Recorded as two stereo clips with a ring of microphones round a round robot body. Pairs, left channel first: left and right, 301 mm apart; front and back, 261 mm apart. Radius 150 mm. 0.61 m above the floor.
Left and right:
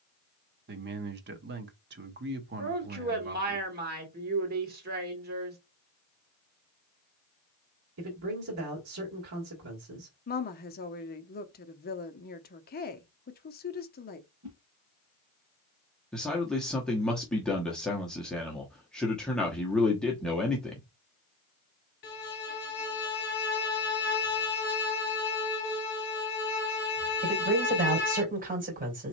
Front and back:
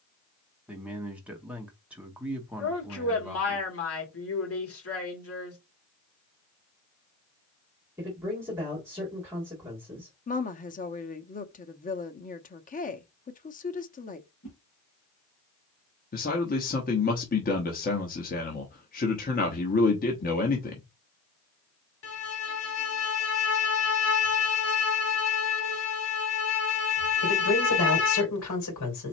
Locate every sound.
0.7 s a man speaking: 100° right, 0.8 m
2.6 s a woman speaking: 35° right, 2 m
8.0 s a man speaking: 100° right, 1.7 m
10.3 s a woman speaking: 45° left, 0.8 m
14.4 s a whoosh: 50° right, 1.7 m
16.1 s a man speaking: 5° left, 1.1 m
22.0 s a violin: 30° left, 3 m
27.2 s a man speaking: 25° right, 2.5 m